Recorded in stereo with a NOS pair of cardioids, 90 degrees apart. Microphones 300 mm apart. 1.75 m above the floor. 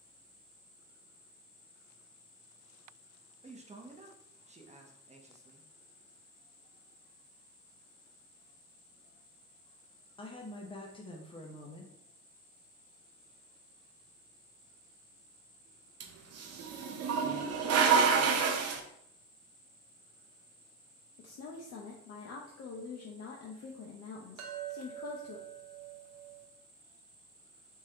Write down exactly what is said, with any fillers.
Are you strong enough? She asked anxiously. I had my back to them for a moment. The snowy summit, by an optical illusion not unfrequent in mountains, seemed close to it.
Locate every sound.
3.4 s a man speaking: 20° right, 0.8 m
10.2 s a woman speaking: 15° left, 0.7 m
16.0 s a toilet flushing: 55° right, 0.6 m
21.2 s a woman speaking: 55° left, 0.7 m
24.4 s a chime: 60° right, 0.7 m